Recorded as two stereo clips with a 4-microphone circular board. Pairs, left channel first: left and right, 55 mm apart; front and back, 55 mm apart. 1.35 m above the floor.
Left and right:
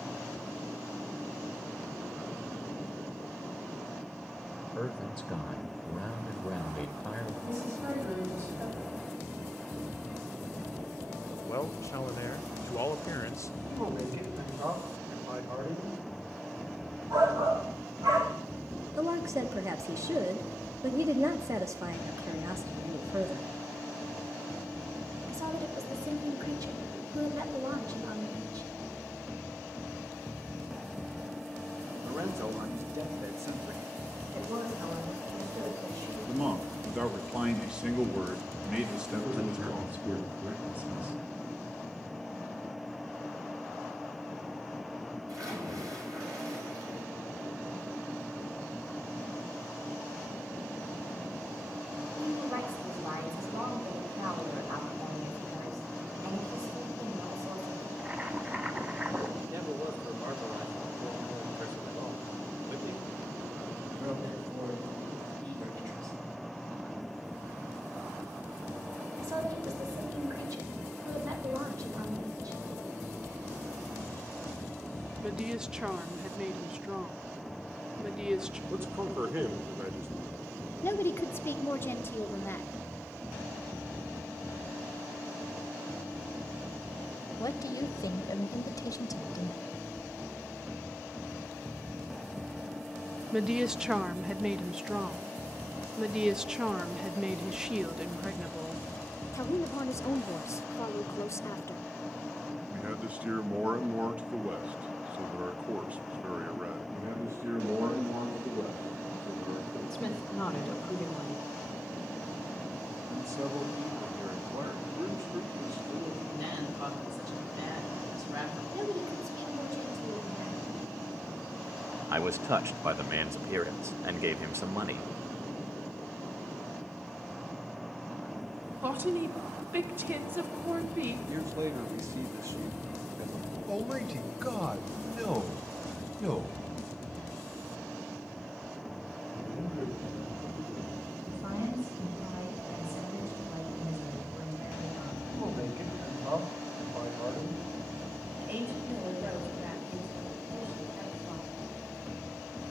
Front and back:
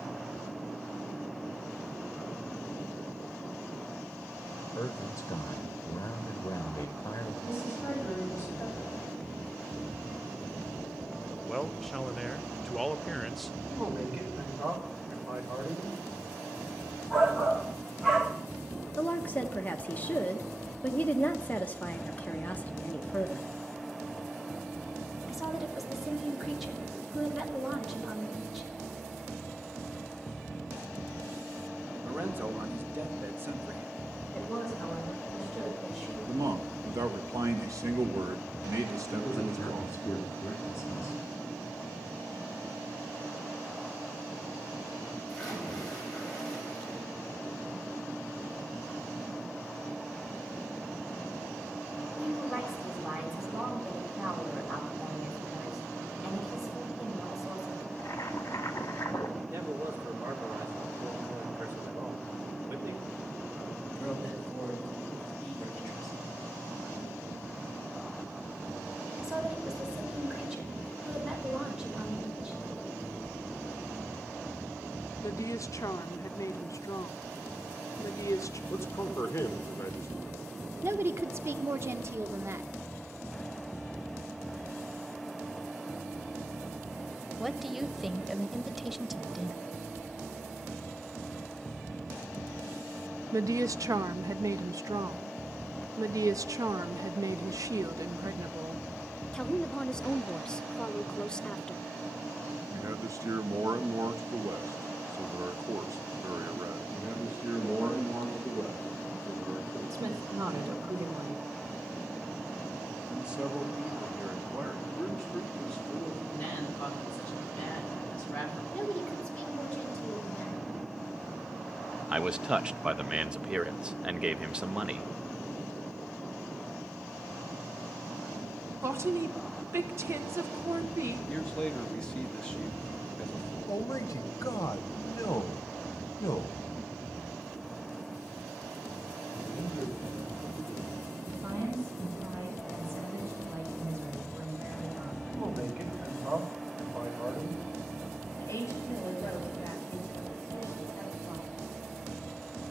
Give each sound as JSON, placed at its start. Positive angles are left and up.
{"t": 4.8, "sound": "a man speaking", "azimuth_deg": -5, "distance_m": 0.8}
{"t": 7.4, "sound": "a woman speaking", "azimuth_deg": -45, "distance_m": 4.5}
{"t": 11.5, "sound": "a man speaking", "azimuth_deg": 90, "distance_m": 0.6}
{"t": 13.6, "sound": "a man speaking", "azimuth_deg": -105, "distance_m": 5.5}
{"t": 17.1, "sound": "a shout", "azimuth_deg": -95, "distance_m": 2.0}
{"t": 19.0, "sound": "a woman speaking", "azimuth_deg": -60, "distance_m": 1.2}
{"t": 25.3, "sound": "a woman speaking", "azimuth_deg": -90, "distance_m": 3.0}
{"t": 31.9, "sound": "a man speaking", "azimuth_deg": -130, "distance_m": 1.6}
{"t": 34.3, "sound": "a woman speaking", "azimuth_deg": -85, "distance_m": 4.5}
{"t": 36.3, "sound": "a man speaking", "azimuth_deg": -165, "distance_m": 2.0}
{"t": 39.1, "sound": "a man speaking", "azimuth_deg": -35, "distance_m": 3.0}
{"t": 45.3, "sound": "a splash", "azimuth_deg": -80, "distance_m": 7.0}
{"t": 52.2, "sound": "a woman speaking", "azimuth_deg": -90, "distance_m": 5.0}
{"t": 58.0, "sound": "boiling", "azimuth_deg": -30, "distance_m": 2.0}
{"t": 59.4, "sound": "a man speaking", "azimuth_deg": -135, "distance_m": 3.0}
{"t": 63.9, "sound": "a man speaking", "azimuth_deg": -85, "distance_m": 7.0}
{"t": 69.2, "sound": "a woman speaking", "azimuth_deg": -100, "distance_m": 5.5}
{"t": 75.2, "sound": "a woman speaking", "azimuth_deg": -10, "distance_m": 0.5}
{"t": 78.7, "sound": "a man speaking", "azimuth_deg": -40, "distance_m": 1.5}
{"t": 80.8, "sound": "a woman speaking", "azimuth_deg": 140, "distance_m": 0.9}
{"t": 87.4, "sound": "a woman speaking", "azimuth_deg": 95, "distance_m": 0.7}
{"t": 93.3, "sound": "a woman speaking", "azimuth_deg": -170, "distance_m": 0.6}
{"t": 99.3, "sound": "a woman speaking", "azimuth_deg": 75, "distance_m": 0.5}
{"t": 102.7, "sound": "a man speaking", "azimuth_deg": -155, "distance_m": 0.9}
{"t": 106.9, "sound": "a man speaking", "azimuth_deg": -120, "distance_m": 2.0}
{"t": 109.9, "sound": "a woman speaking", "azimuth_deg": 175, "distance_m": 2.5}
{"t": 113.1, "sound": "a man speaking", "azimuth_deg": -110, "distance_m": 1.9}
{"t": 115.0, "sound": "a man speaking", "azimuth_deg": -75, "distance_m": 4.0}
{"t": 116.3, "sound": "a woman speaking", "azimuth_deg": -65, "distance_m": 6.5}
{"t": 118.7, "sound": "a woman speaking", "azimuth_deg": -70, "distance_m": 3.5}
{"t": 122.1, "sound": "a man speaking", "azimuth_deg": -110, "distance_m": 0.6}
{"t": 128.8, "sound": "a woman speaking", "azimuth_deg": -140, "distance_m": 1.5}
{"t": 131.3, "sound": "a man speaking", "azimuth_deg": -70, "distance_m": 1.1}
{"t": 133.7, "sound": "a man speaking", "azimuth_deg": -5, "distance_m": 0.9}
{"t": 139.3, "sound": "a man speaking", "azimuth_deg": -45, "distance_m": 9.0}
{"t": 141.3, "sound": "a woman speaking", "azimuth_deg": -130, "distance_m": 5.5}
{"t": 145.2, "sound": "a man speaking", "azimuth_deg": -110, "distance_m": 5.5}
{"t": 148.4, "sound": "a woman speaking", "azimuth_deg": -35, "distance_m": 6.0}